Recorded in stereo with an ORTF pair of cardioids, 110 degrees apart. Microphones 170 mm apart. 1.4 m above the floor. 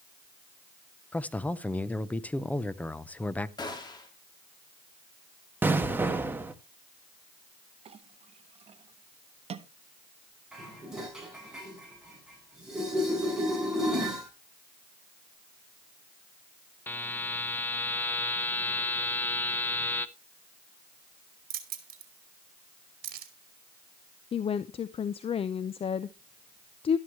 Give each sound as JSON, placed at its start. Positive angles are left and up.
{"t": 1.1, "sound": "a man speaking", "azimuth_deg": 10, "distance_m": 0.9}
{"t": 3.6, "sound": "a gunshot", "azimuth_deg": 25, "distance_m": 3.0}
{"t": 5.6, "sound": "an explosion", "azimuth_deg": -10, "distance_m": 1.4}
{"t": 7.8, "sound": "a clink", "azimuth_deg": -40, "distance_m": 1.3}
{"t": 10.5, "sound": "dishes clattering", "azimuth_deg": -5, "distance_m": 8.0}
{"t": 16.9, "sound": "a buzzer", "azimuth_deg": 10, "distance_m": 0.9}
{"t": 21.5, "sound": "keys jangling", "azimuth_deg": -65, "distance_m": 2.5}
{"t": 24.3, "sound": "a woman speaking", "azimuth_deg": 35, "distance_m": 0.7}